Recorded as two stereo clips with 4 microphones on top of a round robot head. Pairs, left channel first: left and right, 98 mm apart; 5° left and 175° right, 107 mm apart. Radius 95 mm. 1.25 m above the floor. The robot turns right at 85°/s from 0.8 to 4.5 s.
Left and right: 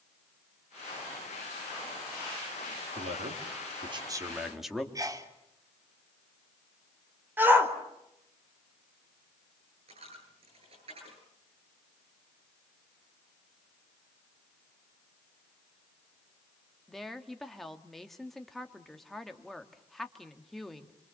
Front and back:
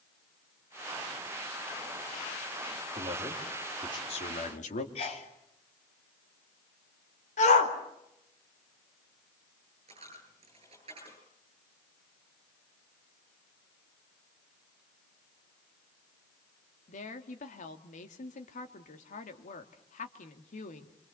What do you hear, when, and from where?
3.0 s a man speaking: 135° right, 3 m; by 4.8 s 5° right, 3 m
5.0 s a sneeze: 35° right, 3.5 m
7.4 s a shout: 20° right, 4.5 m
9.9 s a dropped coin: 130° right, 10 m
16.9 s a woman speaking: straight ahead, 2 m